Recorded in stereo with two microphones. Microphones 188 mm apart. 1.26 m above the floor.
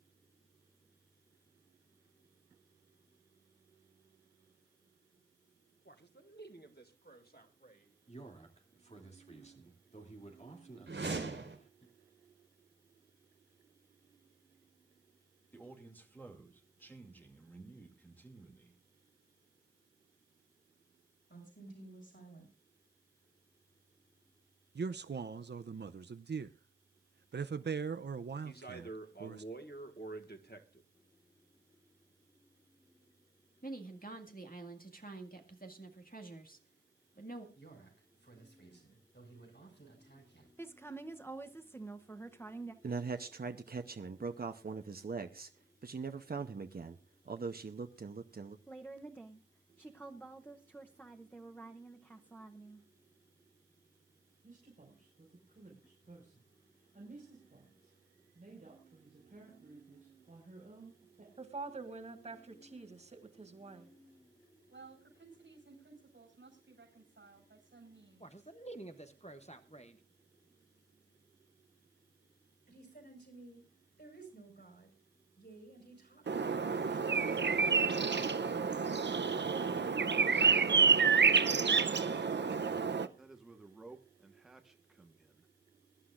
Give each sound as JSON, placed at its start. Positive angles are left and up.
{"t": 5.8, "sound": "a man speaking", "side_deg": 65, "distance_m": 1.3}
{"t": 8.1, "sound": "a man speaking", "side_deg": 35, "distance_m": 2.5}
{"t": 10.9, "sound": "a whoosh", "side_deg": -85, "distance_m": 4.0}
{"t": 15.5, "sound": "a man speaking", "side_deg": 10, "distance_m": 2.5}
{"t": 21.3, "sound": "a woman speaking", "side_deg": 80, "distance_m": 6.5}
{"t": 24.8, "sound": "a man speaking", "side_deg": -65, "distance_m": 0.5}
{"t": 28.4, "sound": "a man speaking", "side_deg": 60, "distance_m": 1.7}
{"t": 33.6, "sound": "a woman speaking", "side_deg": 50, "distance_m": 1.9}
{"t": 37.5, "sound": "a man speaking", "side_deg": 70, "distance_m": 6.0}
{"t": 40.6, "sound": "a woman speaking", "side_deg": 15, "distance_m": 0.9}
{"t": 42.8, "sound": "a man speaking", "side_deg": -55, "distance_m": 0.7}
{"t": 48.7, "sound": "a woman speaking", "side_deg": 10, "distance_m": 0.7}
{"t": 54.4, "sound": "a woman speaking", "side_deg": -45, "distance_m": 5.0}
{"t": 61.4, "sound": "a woman speaking", "side_deg": -35, "distance_m": 1.8}
{"t": 64.7, "sound": "a woman speaking", "side_deg": -85, "distance_m": 4.5}
{"t": 68.2, "sound": "a man speaking", "side_deg": 35, "distance_m": 0.8}
{"t": 72.7, "sound": "a woman speaking", "side_deg": 65, "distance_m": 4.5}
{"t": 76.3, "sound": "a bird", "side_deg": -70, "distance_m": 0.6}
{"t": 83.2, "sound": "a man speaking", "side_deg": 0, "distance_m": 1.2}